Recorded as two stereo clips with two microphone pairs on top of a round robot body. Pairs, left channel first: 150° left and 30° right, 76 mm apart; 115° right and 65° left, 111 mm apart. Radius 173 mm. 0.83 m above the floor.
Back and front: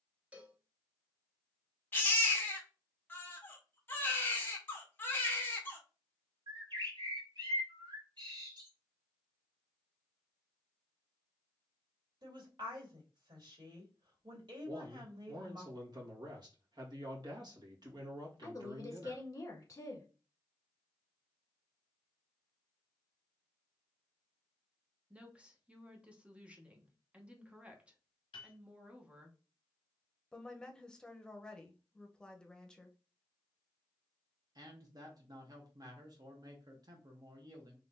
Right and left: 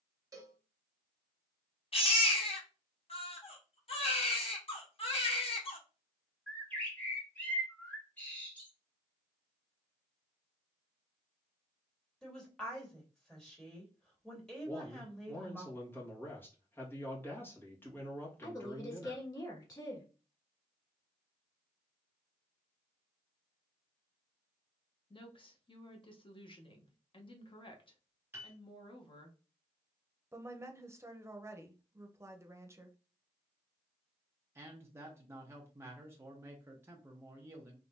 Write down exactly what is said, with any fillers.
There was Isaac, says she. When One, Abraham laid him up, Warren the rest, had the audacity to interrupt I him believe it during is dinner. getting nearer, too. Noakes, you are disillusioning and incorrect, and moreover... But my men have started already, replied the rancher. And that did not help matters or make her temper more yielding.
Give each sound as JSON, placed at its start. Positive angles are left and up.
{"t": 0.3, "sound": "a cowbell", "azimuth_deg": 40, "distance_m": 1.2}
{"t": 1.9, "sound": "a baby crying", "azimuth_deg": -150, "distance_m": 1.1}
{"t": 6.5, "sound": "a bird", "azimuth_deg": -30, "distance_m": 2.0}
{"t": 12.2, "sound": "a woman speaking", "azimuth_deg": -25, "distance_m": 2.5}
{"t": 14.7, "sound": "a man speaking", "azimuth_deg": -40, "distance_m": 1.7}
{"t": 18.4, "sound": "a woman speaking", "azimuth_deg": -170, "distance_m": 1.7}
{"t": 25.1, "sound": "a woman speaking", "azimuth_deg": -100, "distance_m": 1.0}
{"t": 28.3, "sound": "a piano", "azimuth_deg": 140, "distance_m": 0.6}
{"t": 30.3, "sound": "a woman speaking", "azimuth_deg": 80, "distance_m": 0.9}
{"t": 34.5, "sound": "a man speaking", "azimuth_deg": 5, "distance_m": 0.8}